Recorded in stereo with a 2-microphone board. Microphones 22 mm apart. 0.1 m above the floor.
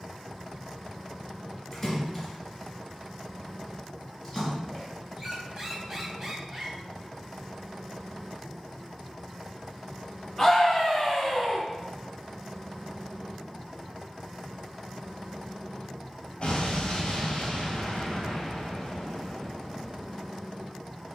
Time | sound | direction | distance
1.7 | a splash | 5° left (ahead or behind) | 1.3 m
5.2 | a squeak | 20° right (ahead or behind) | 0.9 m
10.4 | a scream | 10° left (ahead or behind) | 1.1 m
16.4 | an explosion | 45° left (ahead or behind) | 1.1 m